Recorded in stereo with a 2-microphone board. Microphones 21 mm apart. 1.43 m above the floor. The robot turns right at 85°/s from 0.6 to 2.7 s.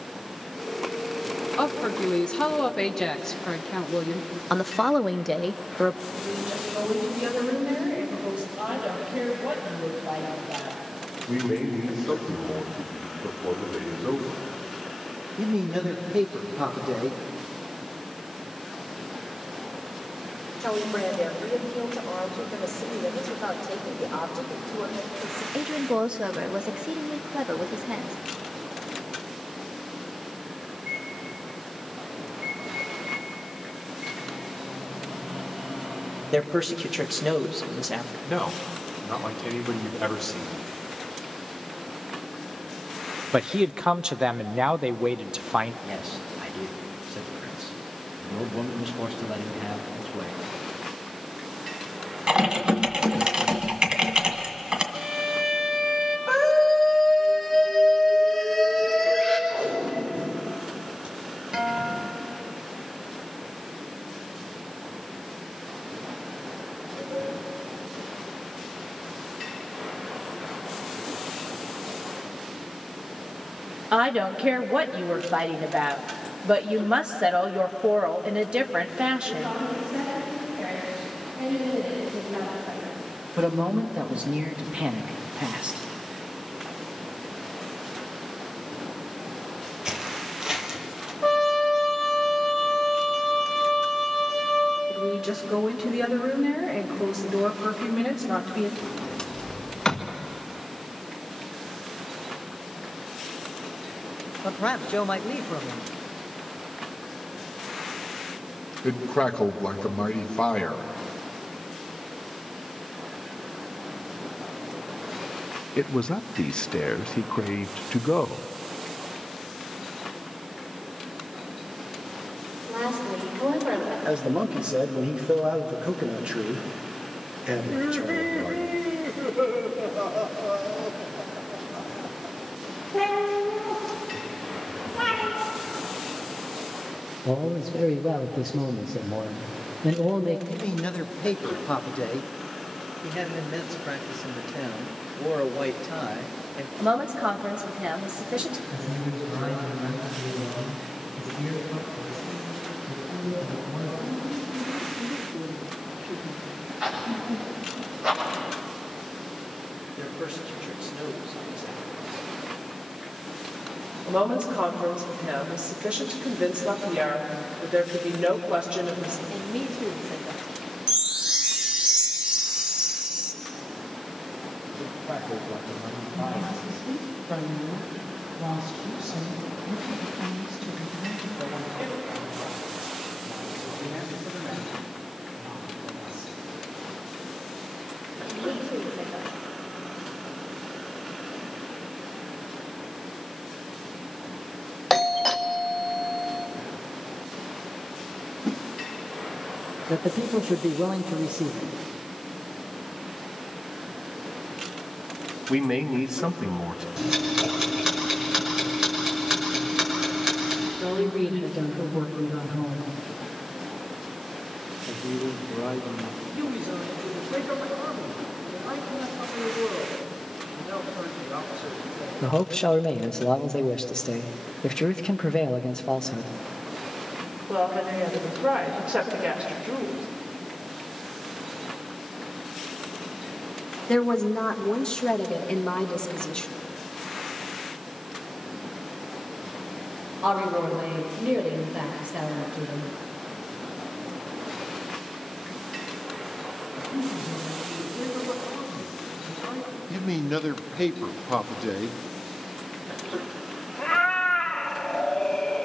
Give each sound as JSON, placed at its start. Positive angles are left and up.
{"t": 1.6, "sound": "a woman speaking", "azimuth_deg": 60, "distance_m": 1.5}
{"t": 4.5, "sound": "a woman speaking", "side_deg": 5, "distance_m": 0.6}
{"t": 6.1, "sound": "a woman speaking", "side_deg": -75, "distance_m": 7.5}
{"t": 8.6, "sound": "a woman speaking", "side_deg": -80, "distance_m": 8.5}
{"t": 11.3, "sound": "a man speaking", "side_deg": -40, "distance_m": 3.0}
{"t": 15.4, "sound": "a man speaking", "side_deg": -45, "distance_m": 2.0}
{"t": 20.6, "sound": "a woman speaking", "side_deg": 15, "distance_m": 4.5}
{"t": 25.5, "sound": "a woman speaking", "side_deg": -55, "distance_m": 1.0}
{"t": 30.8, "sound": "a microwave", "side_deg": -55, "distance_m": 7.5}
{"t": 36.3, "sound": "a man speaking", "side_deg": -5, "distance_m": 1.5}
{"t": 38.2, "sound": "a man speaking", "side_deg": 5, "distance_m": 2.5}
{"t": 43.3, "sound": "a man speaking", "side_deg": -40, "distance_m": 0.5}
{"t": 45.8, "sound": "a man speaking", "side_deg": -25, "distance_m": 3.0}
{"t": 52.3, "sound": "typing on a keyboard", "side_deg": -45, "distance_m": 1.7}
{"t": 54.9, "sound": "a violin", "side_deg": -45, "distance_m": 2.5}
{"t": 56.3, "sound": "a scream", "side_deg": 5, "distance_m": 8.0}
{"t": 59.5, "sound": "tape being pulled", "side_deg": -90, "distance_m": 5.5}
{"t": 61.5, "sound": "a guitar", "side_deg": -40, "distance_m": 2.0}
{"t": 67.0, "sound": "a cowbell", "side_deg": 10, "distance_m": 8.0}
{"t": 73.9, "sound": "a woman speaking", "side_deg": -55, "distance_m": 1.6}
{"t": 79.2, "sound": "a woman speaking", "side_deg": -70, "distance_m": 9.0}
{"t": 83.4, "sound": "a man speaking", "side_deg": -85, "distance_m": 2.0}
{"t": 89.8, "sound": "footsteps", "side_deg": -30, "distance_m": 2.0}
{"t": 91.2, "sound": "a trumpet", "side_deg": 0, "distance_m": 6.0}
{"t": 94.9, "sound": "a woman speaking", "side_deg": -25, "distance_m": 4.0}
{"t": 98.8, "sound": "a sliding door", "side_deg": 35, "distance_m": 1.9}
{"t": 104.4, "sound": "a man speaking", "side_deg": 70, "distance_m": 0.9}
{"t": 108.8, "sound": "a man speaking", "side_deg": 55, "distance_m": 1.4}
{"t": 115.8, "sound": "a man speaking", "side_deg": 50, "distance_m": 0.6}
{"t": 122.7, "sound": "a woman speaking", "side_deg": -90, "distance_m": 6.5}
{"t": 124.0, "sound": "a man speaking", "side_deg": -65, "distance_m": 2.5}
{"t": 127.7, "sound": "laughter", "side_deg": -35, "distance_m": 2.5}
{"t": 132.9, "sound": "a cat meowing", "side_deg": 5, "distance_m": 6.0}
{"t": 137.2, "sound": "a man speaking", "side_deg": -15, "distance_m": 1.4}
{"t": 140.5, "sound": "a man speaking", "side_deg": 60, "distance_m": 1.0}
{"t": 143.0, "sound": "a man speaking", "side_deg": 0, "distance_m": 1.7}
{"t": 146.8, "sound": "a woman speaking", "side_deg": -65, "distance_m": 2.0}
{"t": 148.7, "sound": "a man speaking", "side_deg": 0, "distance_m": 9.5}
{"t": 154.0, "sound": "a woman speaking", "side_deg": -85, "distance_m": 3.5}
{"t": 156.8, "sound": "a zipper", "side_deg": -45, "distance_m": 6.5}
{"t": 160.0, "sound": "a man speaking", "side_deg": -55, "distance_m": 5.5}
{"t": 164.1, "sound": "a woman speaking", "side_deg": -65, "distance_m": 4.0}
{"t": 169.3, "sound": "a woman speaking", "side_deg": 0, "distance_m": 2.0}
{"t": 170.9, "sound": "a chime", "side_deg": -50, "distance_m": 1.3}
{"t": 174.8, "sound": "a man speaking", "side_deg": -35, "distance_m": 4.0}
{"t": 176.1, "sound": "a woman speaking", "side_deg": -30, "distance_m": 6.5}
{"t": 181.4, "sound": "a man speaking", "side_deg": -60, "distance_m": 7.5}
{"t": 188.2, "sound": "a woman speaking", "side_deg": -70, "distance_m": 6.5}
{"t": 194.9, "sound": "a doorbell", "side_deg": 5, "distance_m": 0.5}
{"t": 198.4, "sound": "a whoosh", "side_deg": 15, "distance_m": 1.0}
{"t": 199.9, "sound": "a man speaking", "side_deg": -65, "distance_m": 1.8}
{"t": 205.5, "sound": "a man speaking", "side_deg": -35, "distance_m": 1.5}
{"t": 207.0, "sound": "ticking", "side_deg": -30, "distance_m": 6.0}
{"t": 210.8, "sound": "a woman speaking", "side_deg": -15, "distance_m": 5.0}
{"t": 214.9, "sound": "a man speaking", "side_deg": 20, "distance_m": 2.0}
{"t": 216.2, "sound": "a man speaking", "side_deg": -80, "distance_m": 5.0}
{"t": 222.2, "sound": "a man speaking", "side_deg": 35, "distance_m": 1.4}
{"t": 227.5, "sound": "a woman speaking", "side_deg": -75, "distance_m": 5.0}
{"t": 233.9, "sound": "a woman speaking", "side_deg": 40, "distance_m": 1.7}
{"t": 240.2, "sound": "a woman speaking", "side_deg": -80, "distance_m": 6.5}
{"t": 246.7, "sound": "a man speaking", "side_deg": -85, "distance_m": 9.0}
{"t": 249.9, "sound": "a man speaking", "side_deg": 0, "distance_m": 0.8}
{"t": 253.8, "sound": "a cat meowing", "side_deg": 40, "distance_m": 1.5}